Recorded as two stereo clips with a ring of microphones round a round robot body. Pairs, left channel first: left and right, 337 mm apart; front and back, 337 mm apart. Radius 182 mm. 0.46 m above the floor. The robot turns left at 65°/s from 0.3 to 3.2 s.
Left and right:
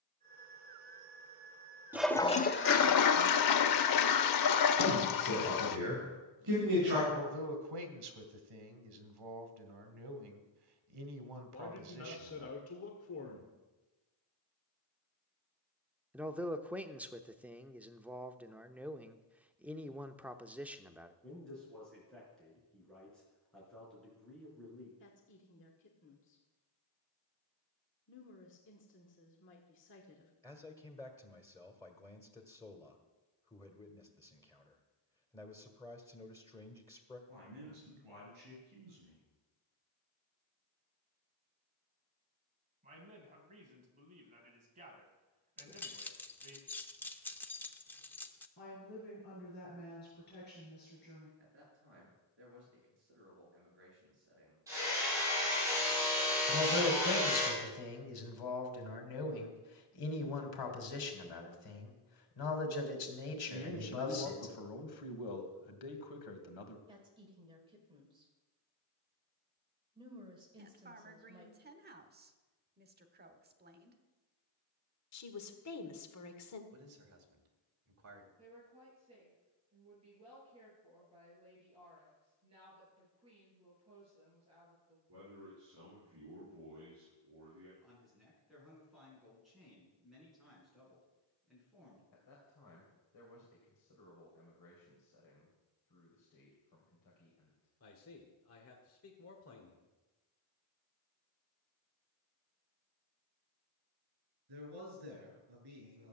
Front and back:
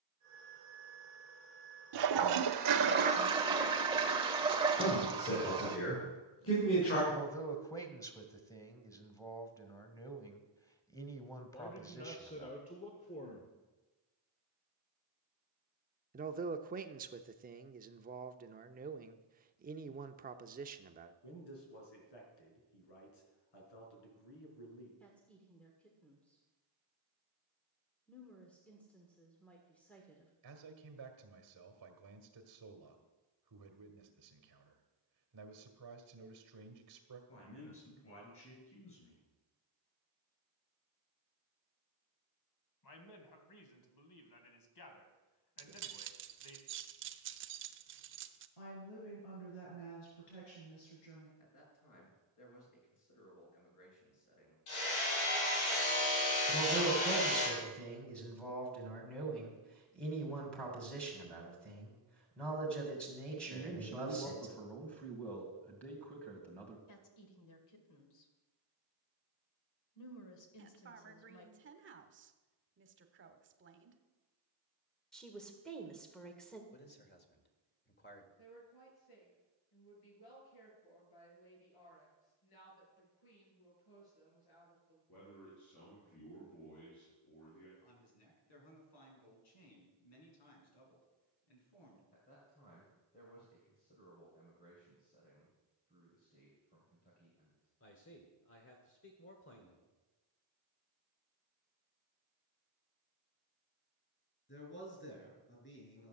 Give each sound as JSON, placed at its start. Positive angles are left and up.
{"t": 1.9, "sound": "a toilet flushing", "azimuth_deg": -175, "distance_m": 0.9}
{"t": 4.8, "sound": "a man speaking", "azimuth_deg": -50, "distance_m": 7.5}
{"t": 7.1, "sound": "a man speaking", "azimuth_deg": -80, "distance_m": 2.0}
{"t": 11.5, "sound": "a man speaking", "azimuth_deg": 65, "distance_m": 1.4}
{"t": 16.1, "sound": "a man speaking", "azimuth_deg": -170, "distance_m": 0.7}
{"t": 21.2, "sound": "a man speaking", "azimuth_deg": 0, "distance_m": 5.0}
{"t": 25.0, "sound": "a woman speaking", "azimuth_deg": 85, "distance_m": 1.5}
{"t": 30.4, "sound": "a man speaking", "azimuth_deg": 170, "distance_m": 1.7}
{"t": 37.3, "sound": "a man speaking", "azimuth_deg": -50, "distance_m": 8.0}
{"t": 42.8, "sound": "a man speaking", "azimuth_deg": -20, "distance_m": 3.0}
{"t": 45.6, "sound": "keys jangling", "azimuth_deg": 170, "distance_m": 0.8}
{"t": 48.6, "sound": "a woman speaking", "azimuth_deg": 25, "distance_m": 6.5}
{"t": 51.4, "sound": "a man speaking", "azimuth_deg": -30, "distance_m": 6.0}
{"t": 54.7, "sound": "hammering", "azimuth_deg": -10, "distance_m": 5.0}
{"t": 56.5, "sound": "a man speaking", "azimuth_deg": 85, "distance_m": 3.0}
{"t": 63.5, "sound": "a man speaking", "azimuth_deg": 85, "distance_m": 2.5}
{"t": 66.9, "sound": "a woman speaking", "azimuth_deg": -15, "distance_m": 2.5}
{"t": 70.6, "sound": "a woman speaking", "azimuth_deg": -140, "distance_m": 1.5}
{"t": 75.1, "sound": "a woman speaking", "azimuth_deg": 90, "distance_m": 1.6}
{"t": 76.7, "sound": "a man speaking", "azimuth_deg": -50, "distance_m": 2.0}
{"t": 78.4, "sound": "a woman speaking", "azimuth_deg": -15, "distance_m": 8.5}
{"t": 85.1, "sound": "a man speaking", "azimuth_deg": -35, "distance_m": 6.5}
{"t": 87.8, "sound": "a man speaking", "azimuth_deg": 0, "distance_m": 5.0}
{"t": 92.1, "sound": "a man speaking", "azimuth_deg": 65, "distance_m": 2.5}
{"t": 97.8, "sound": "a man speaking", "azimuth_deg": 50, "distance_m": 1.4}
{"t": 104.5, "sound": "a man speaking", "azimuth_deg": -55, "distance_m": 7.0}